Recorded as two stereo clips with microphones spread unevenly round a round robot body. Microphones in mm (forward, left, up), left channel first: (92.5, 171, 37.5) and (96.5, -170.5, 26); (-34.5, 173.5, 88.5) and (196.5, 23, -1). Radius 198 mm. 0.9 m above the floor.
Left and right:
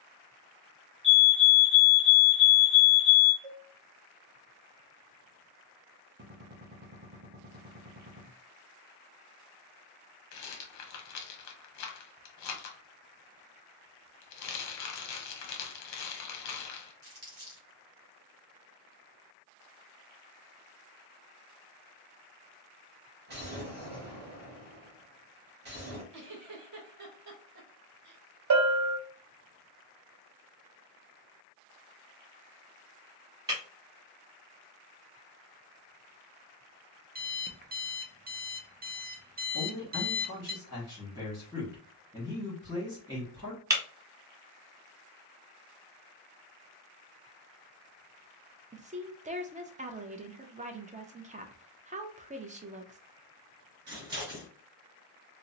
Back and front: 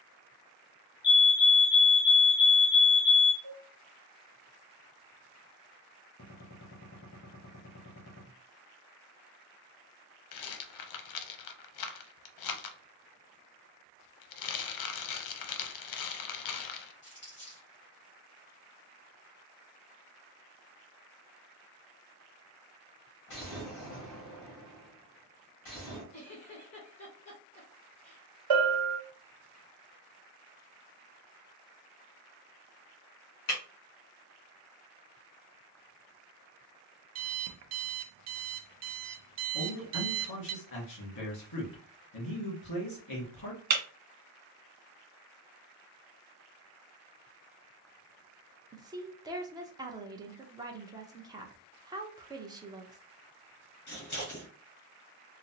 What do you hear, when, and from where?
1.0 s a fire alarm: 175° right, 1.4 m
3.4 s a cowbell: 150° right, 1.8 m
6.2 s a gunshot: 150° right, 0.7 m
10.3 s a rattle: 135° left, 0.5 m
17.0 s crumpling: 135° right, 1.6 m
23.3 s an explosion: 150° right, 1.5 m
26.1 s a giggle: 140° right, 0.6 m
28.5 s a bell: 55° right, 1.0 m
33.5 s breaking glass: 170° right, 1.5 m
37.1 s an alarm clock: 20° right, 0.5 m
39.5 s a man speaking: 170° right, 1.7 m
43.7 s breaking glass: 10° right, 1.5 m
48.7 s a woman speaking: 40° right, 0.6 m
53.9 s scissors: 155° right, 1.3 m